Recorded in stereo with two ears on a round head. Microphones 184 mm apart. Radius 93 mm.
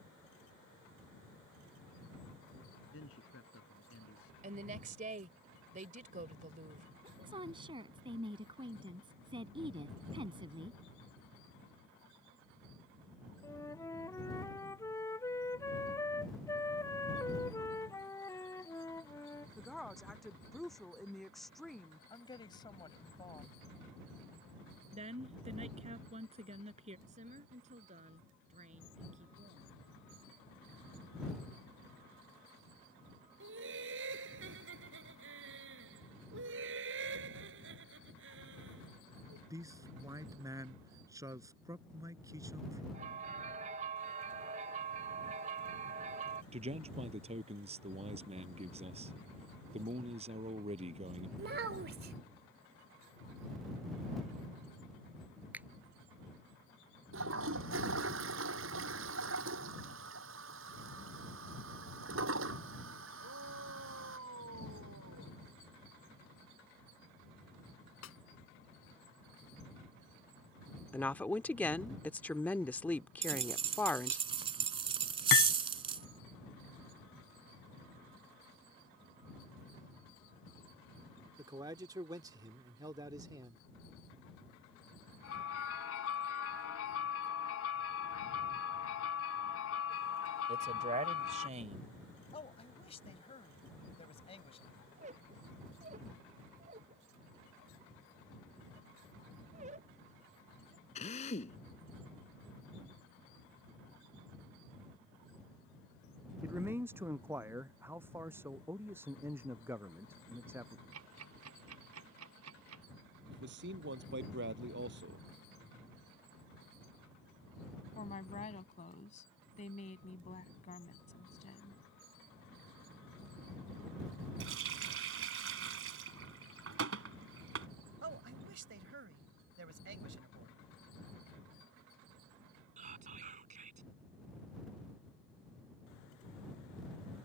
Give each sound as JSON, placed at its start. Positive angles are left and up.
{"t": 2.9, "sound": "a man speaking", "side_deg": 65}
{"t": 4.4, "sound": "a woman speaking", "side_deg": -40}
{"t": 7.0, "sound": "a woman speaking", "side_deg": -25}
{"t": 13.4, "sound": "a flute", "side_deg": 15}
{"t": 19.6, "sound": "a woman speaking", "side_deg": 0}
{"t": 22.1, "sound": "a woman speaking", "side_deg": 20}
{"t": 24.9, "sound": "a woman speaking", "side_deg": -30}
{"t": 27.1, "sound": "a woman speaking", "side_deg": -35}
{"t": 33.4, "sound": "laughter", "side_deg": -70}
{"t": 39.5, "sound": "a man speaking", "side_deg": -15}
{"t": 42.9, "sound": "a bell", "side_deg": -35}
{"t": 46.5, "sound": "a man speaking", "side_deg": -30}
{"t": 51.4, "sound": "a child speaking", "side_deg": -50}
{"t": 55.5, "sound": "a finger snap", "side_deg": -10}
{"t": 57.1, "sound": "a toilet flushing", "side_deg": -65}
{"t": 63.2, "sound": "a shout", "side_deg": -65}
{"t": 68.0, "sound": "a snare drum", "side_deg": 75}
{"t": 70.9, "sound": "a woman speaking", "side_deg": 10}
{"t": 73.2, "sound": "a dropped coin", "side_deg": -25}
{"t": 75.3, "sound": "cutlery clinking", "side_deg": 65}
{"t": 81.4, "sound": "a man speaking", "side_deg": -20}
{"t": 85.2, "sound": "a bell", "side_deg": 80}
{"t": 90.5, "sound": "a man speaking", "side_deg": -35}
{"t": 92.3, "sound": "a man speaking", "side_deg": 30}
{"t": 94.9, "sound": "a squeak", "side_deg": -35}
{"t": 101.0, "sound": "a drill", "side_deg": 35}
{"t": 106.4, "sound": "a man speaking", "side_deg": -10}
{"t": 110.9, "sound": "ticking", "side_deg": -85}
{"t": 113.3, "sound": "a man speaking", "side_deg": -60}
{"t": 118.0, "sound": "a woman speaking", "side_deg": 35}
{"t": 124.4, "sound": "a running tap", "side_deg": -65}
{"t": 128.0, "sound": "a man speaking", "side_deg": -55}
{"t": 132.8, "sound": "whispering", "side_deg": -35}